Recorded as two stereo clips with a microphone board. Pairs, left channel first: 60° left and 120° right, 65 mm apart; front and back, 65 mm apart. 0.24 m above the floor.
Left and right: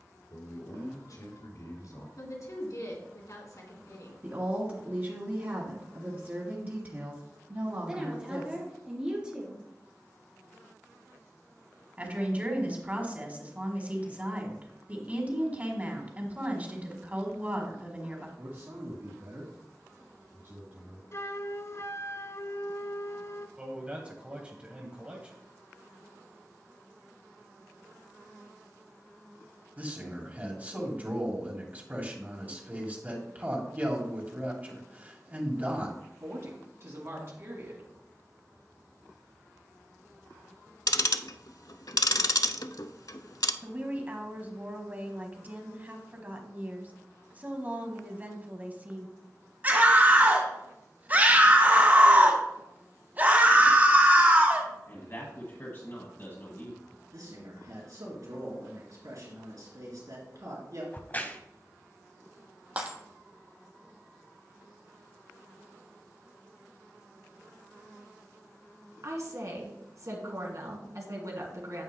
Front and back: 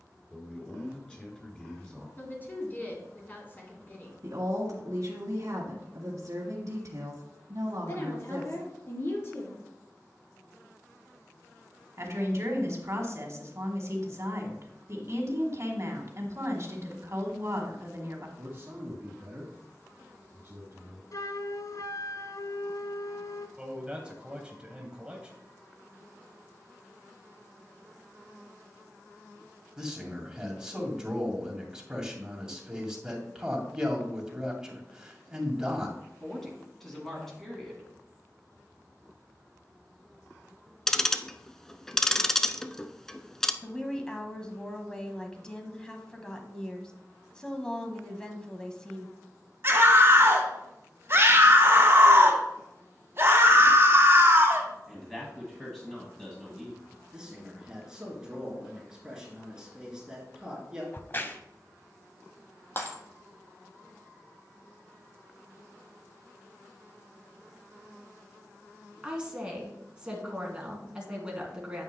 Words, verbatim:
When the old chanter gazes on. But the two did, without second bidding. The old leisurely habit of observing details no longer Then I went down there, and you too. After enduring this process as long as he desired, the Indian came out and plunged into the cold water of a nearby. What song would be better? It's up to her. Oh, that's a collection to end collection. The singer had so droll an expression on his face that Tot yelled with rapture, and Dot. Forty, 'tis a marked period. The weary hours wore away like dim, half-forgotten years. So long and eventful they seem. And that which hurts not does no evil. The singer had so droll an expression on his face that Tot yelled. I say, said Coronel, as they went up the grand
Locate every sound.
0.3 s a man speaking: 70° left, 3.5 m
2.2 s a woman speaking: 55° left, 3 m
4.2 s a woman speaking: 165° right, 1.6 m
7.9 s a woman speaking: 45° right, 3.5 m
12.0 s a woman speaking: 175° right, 1.9 m
18.4 s a man speaking: 145° right, 2.0 m
21.1 s a flute: 20° left, 0.5 m
23.6 s a man speaking: 145° right, 1.2 m
29.8 s a man speaking: 115° right, 1.7 m
36.2 s a woman speaking: 80° right, 2.5 m
40.9 s ticking: 80° left, 0.5 m
43.6 s a woman speaking: 70° right, 1.4 m
49.6 s a scream: 165° right, 1.9 m
54.9 s a man speaking: 80° left, 1.7 m
57.1 s a man speaking: 105° right, 3.5 m
60.9 s a crack: 20° left, 0.9 m
62.8 s breaking glass: 55° right, 1.8 m
69.0 s a woman speaking: 105° right, 2 m